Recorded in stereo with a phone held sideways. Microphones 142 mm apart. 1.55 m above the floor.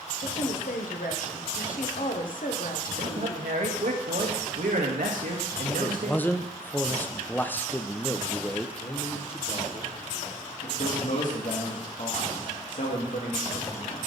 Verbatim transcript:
What's in the same direction? Oh, it's so good. Harry, quick, boys. We're in a mess here. If it wasn't for this blasted Milky Way, most of them are so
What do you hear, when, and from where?
0.2 s a woman speaking: 75° left (ahead or behind), 1.3 m
3.0 s a man speaking: 75° right (ahead or behind), 1.7 m
5.7 s a man speaking: 15° left (ahead or behind), 0.6 m
8.8 s a man speaking: 45° left (ahead or behind), 1.0 m
10.6 s a man speaking: 70° left (ahead or behind), 2 m